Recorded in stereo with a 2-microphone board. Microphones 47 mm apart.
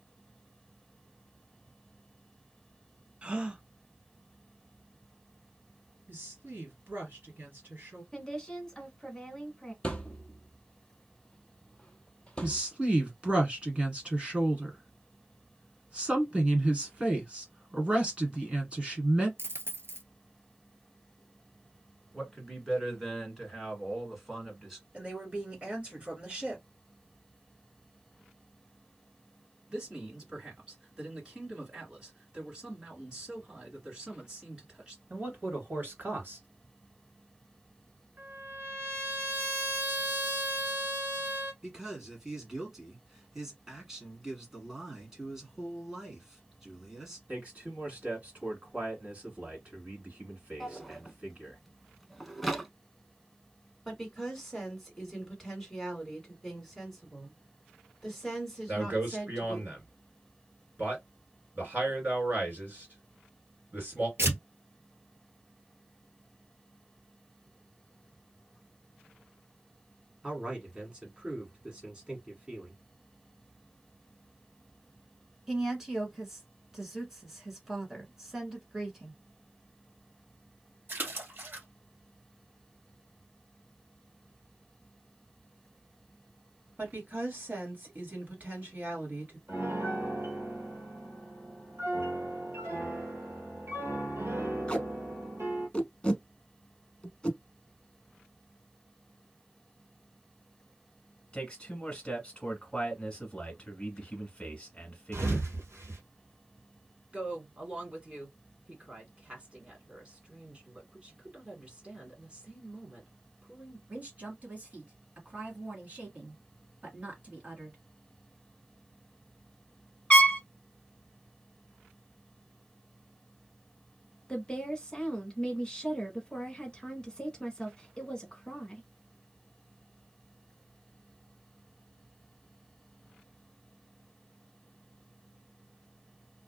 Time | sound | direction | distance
3.2 | a gasp | 25° right (ahead or behind) | 0.6 m
6.1 | a woman speaking | 45° right (ahead or behind) | 2 m
8.1 | a woman speaking | 15° left (ahead or behind) | 1.1 m
9.8 | a thud | 20° left (ahead or behind) | 0.7 m
12.4 | a woman speaking | 25° right (ahead or behind) | 1.4 m
19.4 | a dropped coin | 60° right (ahead or behind) | 0.6 m
22.1 | a man speaking | centre (ahead or behind) | 1.5 m
24.9 | a woman speaking | 30° right (ahead or behind) | 1.9 m
29.7 | a man speaking | 20° right (ahead or behind) | 2.0 m
35.1 | a man speaking | 45° right (ahead or behind) | 2 m
38.2 | a trumpet | 45° right (ahead or behind) | 1.0 m
41.6 | a man speaking | 10° right (ahead or behind) | 1.4 m
47.3 | a man speaking | 30° right (ahead or behind) | 1.7 m
50.6 | a drawer | centre (ahead or behind) | 0.6 m
53.9 | a woman speaking | 5° left (ahead or behind) | 1.6 m
58.7 | a man speaking | 45° right (ahead or behind) | 2.5 m
64.2 | tearing paper | 60° right (ahead or behind) | 1.6 m
70.2 | a man speaking | 15° right (ahead or behind) | 1.1 m
75.5 | a woman speaking | 10° right (ahead or behind) | 1.5 m
80.9 | a splash | 45° right (ahead or behind) | 1.8 m
86.8 | a woman speaking | 40° right (ahead or behind) | 1.8 m
89.5 | a piano | 75° right (ahead or behind) | 1.2 m
94.7 | tape being pulled | 25° left (ahead or behind) | 0.7 m
101.3 | a man speaking | 20° left (ahead or behind) | 1.1 m
105.1 | a thud | 70° right (ahead or behind) | 1.4 m
107.1 | a woman speaking | 25° right (ahead or behind) | 1.4 m
113.9 | a woman speaking | 30° right (ahead or behind) | 1.7 m
120.1 | a trumpet | 30° left (ahead or behind) | 0.5 m
124.3 | a woman speaking | 20° left (ahead or behind) | 1.1 m